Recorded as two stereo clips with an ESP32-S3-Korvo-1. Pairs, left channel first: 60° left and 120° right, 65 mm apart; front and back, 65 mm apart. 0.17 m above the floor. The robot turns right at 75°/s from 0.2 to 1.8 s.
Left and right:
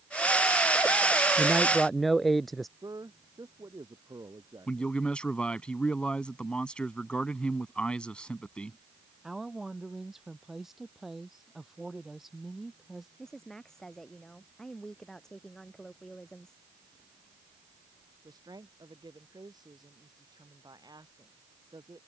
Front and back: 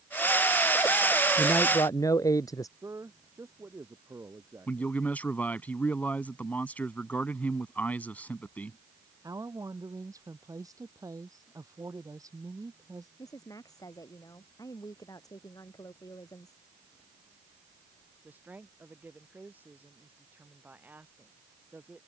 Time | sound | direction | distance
1.4 | a man speaking | 60° right | ?
2.8 | a man speaking | 140° right | ?
4.7 | a man speaking | 5° left | ?
9.2 | a woman speaking | 155° left | ?
13.2 | a woman speaking | 25° right | ?
18.2 | a woman speaking | 120° right | ?